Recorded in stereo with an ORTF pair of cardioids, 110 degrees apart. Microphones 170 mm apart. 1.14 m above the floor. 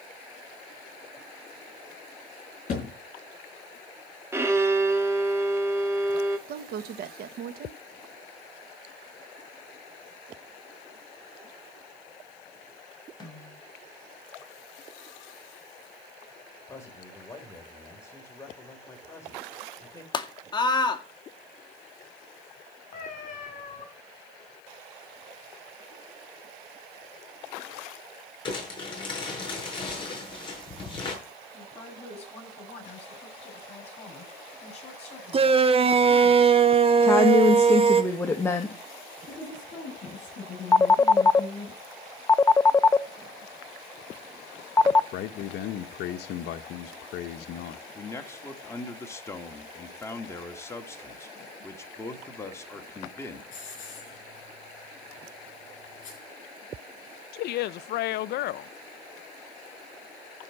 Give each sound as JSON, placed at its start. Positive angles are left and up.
{"t": 2.7, "sound": "a thud", "azimuth_deg": 45, "distance_m": 7.5}
{"t": 4.3, "sound": "a violin", "azimuth_deg": -15, "distance_m": 1.8}
{"t": 6.5, "sound": "a woman speaking", "azimuth_deg": -65, "distance_m": 1.5}
{"t": 13.2, "sound": "a snare drum", "azimuth_deg": 25, "distance_m": 5.5}
{"t": 16.7, "sound": "a man speaking", "azimuth_deg": 15, "distance_m": 4.5}
{"t": 20.1, "sound": "a scream", "azimuth_deg": 25, "distance_m": 2.0}
{"t": 22.9, "sound": "a cat meowing", "azimuth_deg": 45, "distance_m": 5.0}
{"t": 28.4, "sound": "crumpling", "azimuth_deg": 25, "distance_m": 7.5}
{"t": 31.5, "sound": "a woman speaking", "azimuth_deg": 40, "distance_m": 9.0}
{"t": 35.3, "sound": "a shout", "azimuth_deg": -35, "distance_m": 1.3}
{"t": 37.0, "sound": "a woman speaking", "azimuth_deg": 15, "distance_m": 1.8}
{"t": 39.3, "sound": "a woman speaking", "azimuth_deg": 45, "distance_m": 8.5}
{"t": 40.7, "sound": "a phone ringing", "azimuth_deg": 15, "distance_m": 0.6}
{"t": 45.1, "sound": "a man speaking", "azimuth_deg": 70, "distance_m": 0.8}
{"t": 48.0, "sound": "a man speaking", "azimuth_deg": 15, "distance_m": 2.5}
{"t": 53.5, "sound": "a hiss", "azimuth_deg": 45, "distance_m": 9.0}
{"t": 57.3, "sound": "a woman speaking", "azimuth_deg": 65, "distance_m": 0.5}